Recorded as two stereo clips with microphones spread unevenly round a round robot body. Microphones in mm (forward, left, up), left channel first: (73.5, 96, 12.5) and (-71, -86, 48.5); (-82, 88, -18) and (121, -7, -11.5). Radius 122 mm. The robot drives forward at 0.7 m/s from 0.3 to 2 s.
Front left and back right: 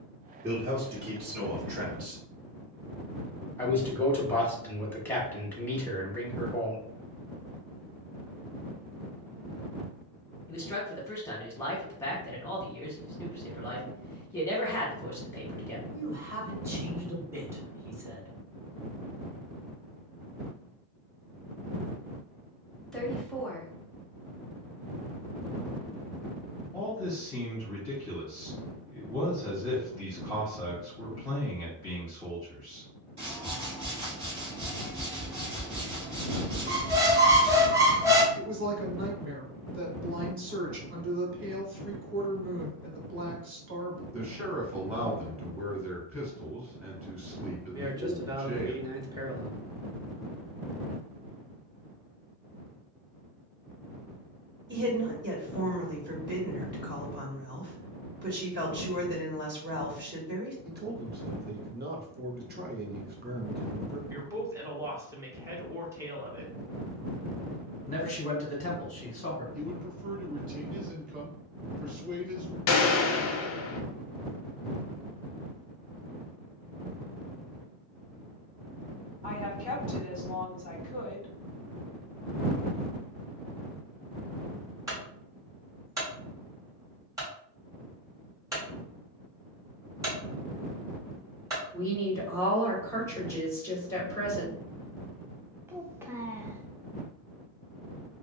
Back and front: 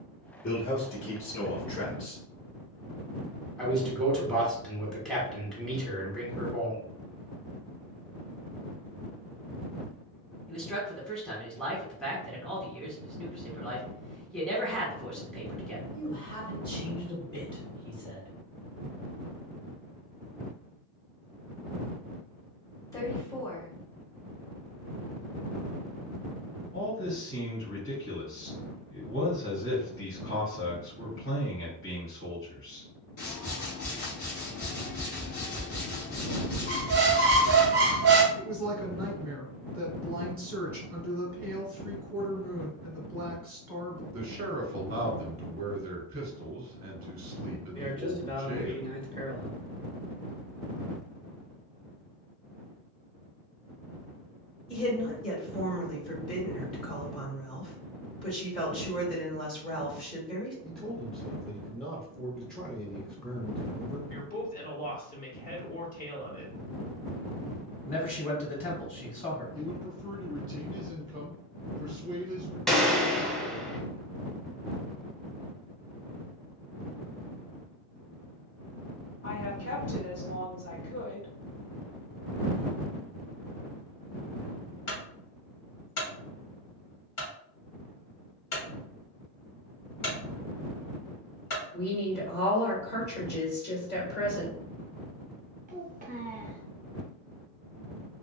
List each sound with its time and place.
0.4 s a man speaking: 150° left, 0.8 m; by 2.2 s 170° left, 1.7 m
3.6 s a man speaking: 75° left, 1.0 m
10.5 s a man speaking: 75° left, 1.1 m
15.9 s a man speaking: 145° left, 1.2 m
22.9 s a woman speaking: 110° left, 0.9 m
26.7 s a man speaking: 130° left, 1.6 m
33.2 s a whoosh: 170° left, 1.5 m
36.7 s a squeak: 45° right, 0.5 m
38.4 s a woman speaking: 105° right, 1.0 m
44.1 s a man speaking: 70° right, 1.1 m
47.7 s a man speaking: 155° left, 0.7 m
54.7 s a woman speaking: 165° right, 1.5 m
60.6 s a man speaking: 120° right, 0.8 m
64.1 s a woman speaking: 150° left, 0.9 m
67.8 s a man speaking: 100° left, 1.5 m
69.5 s a man speaking: 90° right, 0.9 m
72.7 s a gunshot: 65° left, 0.6 m
79.2 s a woman speaking: 165° left, 1.8 m
84.9 s a clunk: 150° left, 1.8 m
91.7 s a woman speaking: 120° left, 1.3 m
95.7 s a child speaking: 40° right, 0.5 m